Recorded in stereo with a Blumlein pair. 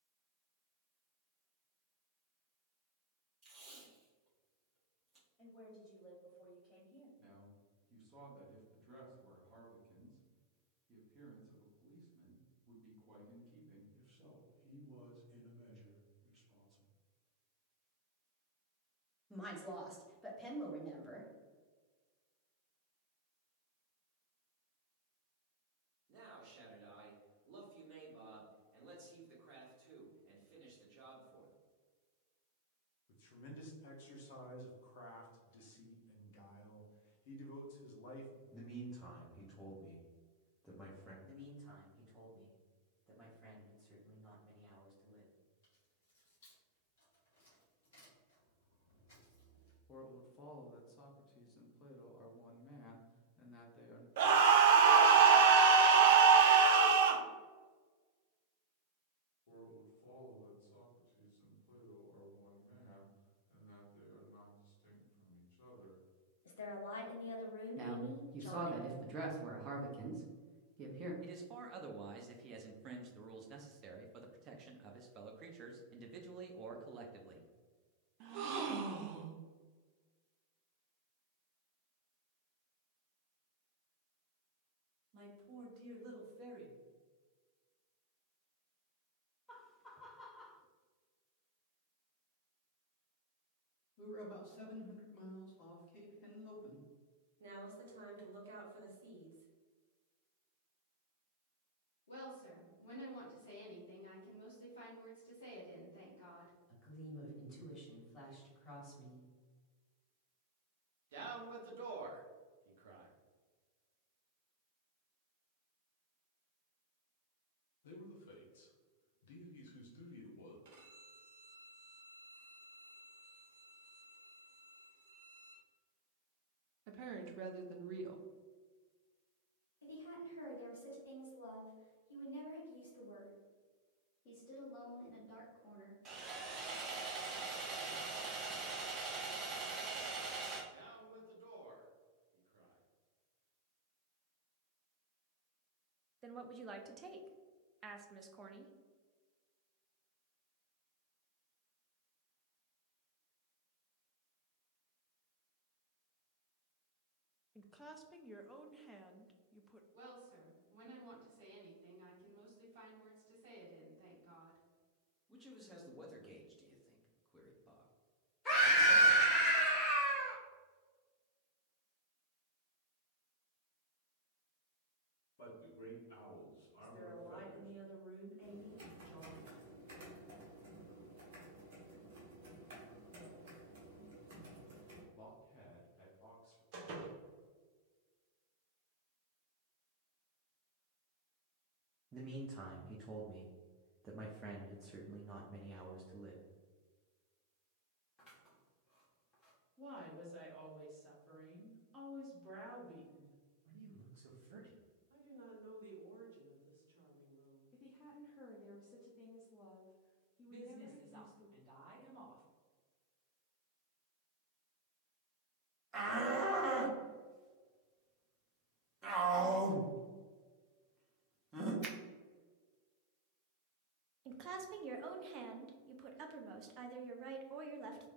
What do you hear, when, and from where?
3.4 s tape being pulled: 10° right, 1.7 m
5.4 s a woman speaking: 15° left, 1.9 m
7.2 s a man speaking: 25° right, 1.4 m
13.9 s a man speaking: 15° right, 1.5 m
19.3 s a woman speaking: straight ahead, 1.1 m
26.1 s a man speaking: 35° right, 1.7 m
33.1 s a man speaking: 50° left, 0.8 m
38.5 s a man speaking: straight ahead, 0.9 m
41.2 s a man speaking: 15° right, 1.2 m
45.6 s keys jangling: 60° left, 1.3 m
49.9 s a man speaking: 30° left, 0.6 m
54.2 s a scream: 60° right, 0.6 m
59.5 s a man speaking: 55° left, 1.5 m
66.5 s a woman speaking: 60° left, 0.7 m
67.8 s a man speaking: 30° right, 0.7 m
71.2 s a man speaking: 30° right, 0.6 m
78.2 s a gasp: 40° right, 0.6 m
85.1 s a man speaking: 40° right, 1.5 m
89.5 s laughter: 10° left, 0.6 m
94.0 s a man speaking: 40° left, 1.3 m
97.4 s a woman speaking: 65° right, 1.0 m
102.1 s a woman speaking: 60° left, 0.9 m
106.7 s a woman speaking: 30° left, 1.9 m
111.1 s a man speaking: 65° right, 0.8 m
117.8 s a man speaking: 60° left, 0.6 m
120.7 s a violin: 60° right, 0.8 m
126.9 s a woman speaking: 45° right, 0.6 m
129.8 s a woman speaking: 70° left, 1.2 m
134.2 s a woman speaking: 40° left, 1.1 m
136.1 s sawing: 30° right, 0.9 m
140.7 s a man speaking: 65° right, 1.1 m
146.2 s a woman speaking: 20° right, 0.5 m
157.6 s a woman speaking: 5° left, 0.6 m
159.9 s a woman speaking: 55° right, 1.8 m
165.3 s a man speaking: straight ahead, 1.0 m
168.4 s a scream: 20° left, 1.1 m
175.4 s a man speaking: 55° left, 1.1 m
176.8 s a woman speaking: 25° left, 1.8 m
178.4 s typing on a keyboard: 60° right, 1.2 m
185.1 s a man speaking: 30° left, 0.8 m
186.7 s a door slam: 40° right, 1.1 m
192.1 s a man speaking: 20° right, 0.6 m
198.2 s scissors: 25° left, 1.5 m
199.8 s a woman speaking: 15° right, 1.1 m
203.7 s a man speaking: 60° right, 0.7 m
205.1 s a woman speaking: 65° right, 1.0 m
207.7 s a woman speaking: 25° left, 0.7 m
210.5 s a woman speaking: 30° right, 1.6 m
215.9 s a shout: 15° right, 1.3 m
221.8 s a finger snap: 20° right, 0.7 m
224.2 s a woman speaking: 40° right, 0.6 m